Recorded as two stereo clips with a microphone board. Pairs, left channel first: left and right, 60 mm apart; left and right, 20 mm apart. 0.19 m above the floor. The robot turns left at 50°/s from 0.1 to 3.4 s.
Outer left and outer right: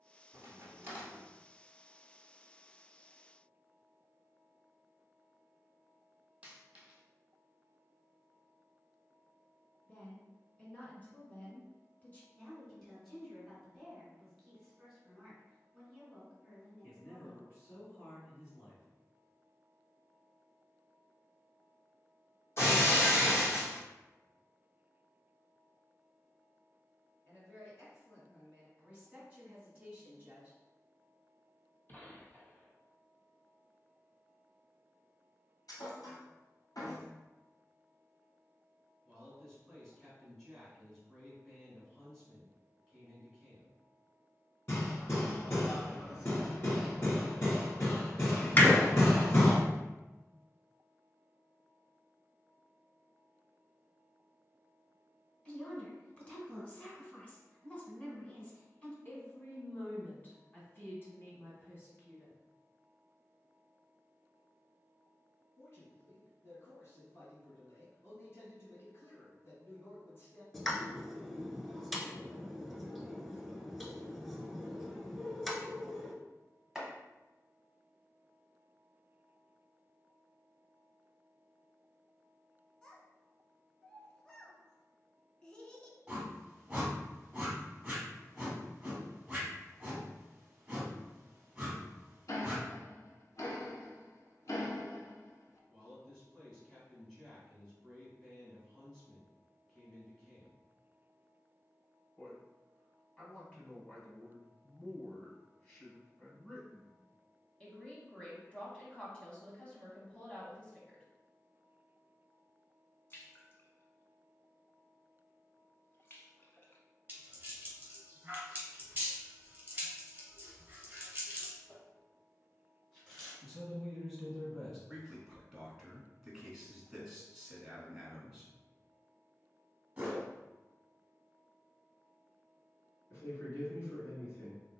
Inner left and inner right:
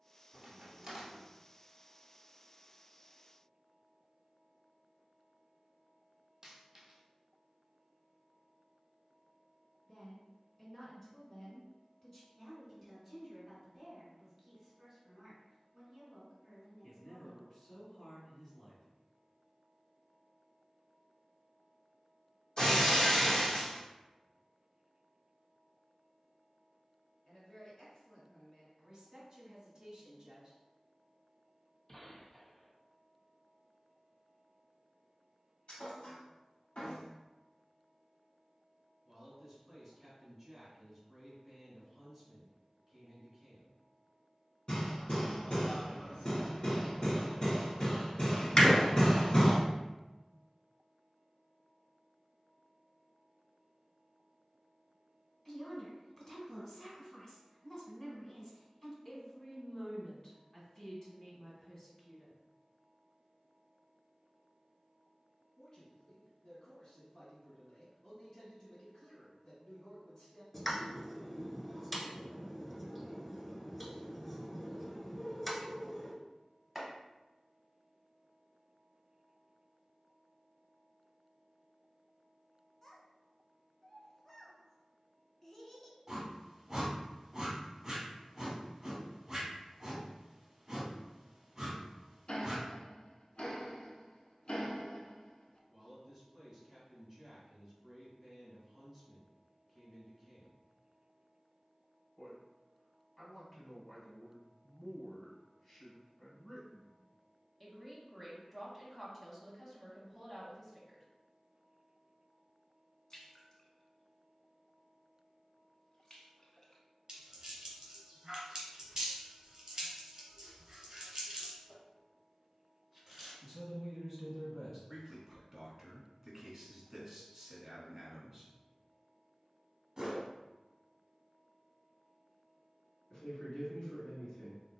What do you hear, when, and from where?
0.3 s a crack: 55° right (ahead or behind), 1.5 m; by 1.2 s 10° right (ahead or behind), 1.5 m
6.4 s a dropped coin: 20° right (ahead or behind), 0.8 m
9.9 s a woman speaking: 25° left (ahead or behind), 1.7 m
12.3 s a woman speaking: centre (ahead or behind), 2.0 m
16.8 s a man speaking: 45° left (ahead or behind), 1.7 m
22.6 s breaking glass: 45° left (ahead or behind), 1.1 m
27.2 s a woman speaking: 50° left (ahead or behind), 2.0 m
28.8 s a woman speaking: 20° right (ahead or behind), 1.0 m
31.9 s a gunshot: 35° left (ahead or behind), 1.0 m
35.7 s a thud: 75° left (ahead or behind), 1.7 m
39.0 s a man speaking: 5° left (ahead or behind), 1.8 m
44.7 s hammering: 45° left (ahead or behind), 1.7 m
48.6 s hammering: 30° left (ahead or behind), 0.6 m
55.5 s a woman speaking: 25° left (ahead or behind), 1.3 m
59.0 s a woman speaking: 35° left (ahead or behind), 1.2 m
65.6 s a man speaking: 45° left (ahead or behind), 1.4 m
70.5 s a pop: 5° left (ahead or behind), 0.6 m
76.8 s chopping: 5° right (ahead or behind), 0.9 m
82.8 s a child speaking: 20° left (ahead or behind), 1.2 m
86.1 s a whoosh: 15° right (ahead or behind), 1.2 m
92.3 s ticking: 60° left (ahead or behind), 0.6 m
95.7 s a man speaking: centre (ahead or behind), 1.7 m
102.2 s a man speaking: 15° left (ahead or behind), 1.3 m
107.6 s a woman speaking: 20° left (ahead or behind), 1.0 m
113.1 s a splash: 40° left (ahead or behind), 0.7 m
117.1 s a rattle: 30° right (ahead or behind), 1.5 m
121.7 s crumpling: 5° left (ahead or behind), 1.8 m
123.4 s a man speaking: centre (ahead or behind), 1.7 m
124.9 s a man speaking: 5° right (ahead or behind), 1.4 m
130.0 s a whoosh: 25° right (ahead or behind), 1.2 m
133.1 s a man speaking: 45° left (ahead or behind), 1.6 m